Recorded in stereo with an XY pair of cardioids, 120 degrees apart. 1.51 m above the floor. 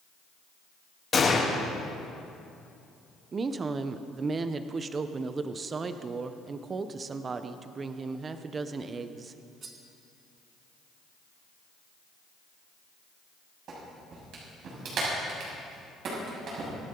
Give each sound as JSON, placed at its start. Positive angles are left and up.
{"t": 1.1, "sound": "a gunshot", "azimuth_deg": 35, "distance_m": 3.0}
{"t": 3.3, "sound": "a woman speaking", "azimuth_deg": -30, "distance_m": 0.8}
{"t": 9.6, "sound": "cutlery clinking", "azimuth_deg": -40, "distance_m": 2.0}
{"t": 13.7, "sound": "a clap", "azimuth_deg": -60, "distance_m": 7.0}